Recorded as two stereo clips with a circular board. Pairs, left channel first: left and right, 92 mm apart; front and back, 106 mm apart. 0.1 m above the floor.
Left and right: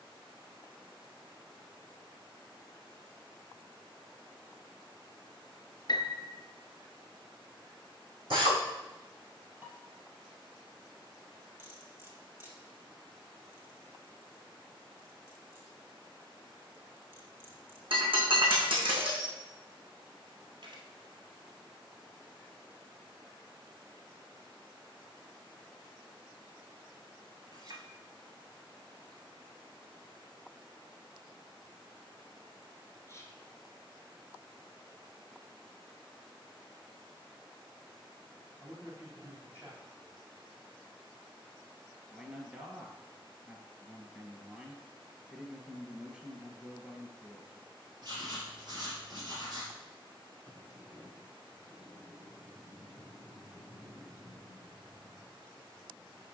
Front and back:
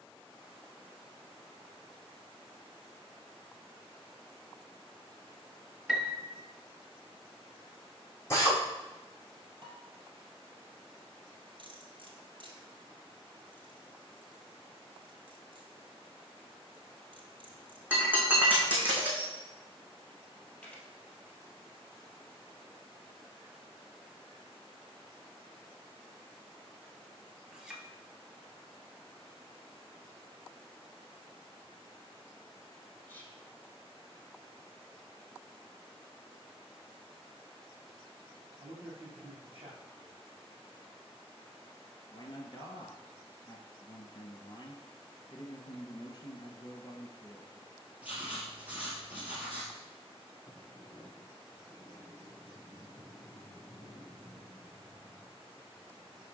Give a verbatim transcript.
I wonder if you can make a chat. Why not die? That's one thing of mine. Getting within the motion of will going through.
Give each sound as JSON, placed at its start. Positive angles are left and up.
{"t": 5.9, "sound": "a piano", "azimuth_deg": 90, "distance_m": 0.9}
{"t": 8.3, "sound": "a drill", "azimuth_deg": -65, "distance_m": 4.0}
{"t": 9.6, "sound": "dishes clattering", "azimuth_deg": -165, "distance_m": 1.7}
{"t": 11.6, "sound": "cutlery clinking", "azimuth_deg": -150, "distance_m": 1.6}
{"t": 17.9, "sound": "breaking glass", "azimuth_deg": -105, "distance_m": 3.0}
{"t": 20.6, "sound": "a camera shutter", "azimuth_deg": -75, "distance_m": 1.8}
{"t": 27.5, "sound": "a clink", "azimuth_deg": -100, "distance_m": 1.3}
{"t": 33.1, "sound": "whispering", "azimuth_deg": 60, "distance_m": 1.3}
{"t": 38.6, "sound": "a man speaking", "azimuth_deg": -160, "distance_m": 3.5}
{"t": 42.1, "sound": "a man speaking", "azimuth_deg": -20, "distance_m": 1.5}
{"t": 48.0, "sound": "writing", "azimuth_deg": -105, "distance_m": 2.5}
{"t": 50.5, "sound": "a sliding door", "azimuth_deg": -60, "distance_m": 2.5}